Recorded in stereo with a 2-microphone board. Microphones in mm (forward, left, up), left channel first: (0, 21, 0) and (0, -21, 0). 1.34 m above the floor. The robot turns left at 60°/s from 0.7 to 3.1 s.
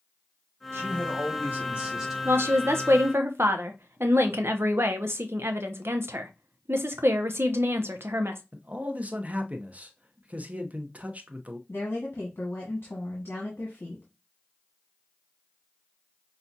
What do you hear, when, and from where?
0.7 s a man speaking: 90° right, 1.5 m; by 2.1 s 175° right, 1.5 m
2.2 s a woman speaking: 60° right, 0.7 m; by 8.4 s 110° right, 0.7 m
8.5 s a man speaking: 35° right (ahead or behind), 0.7 m
11.7 s a woman speaking: 60° left (ahead or behind), 1.5 m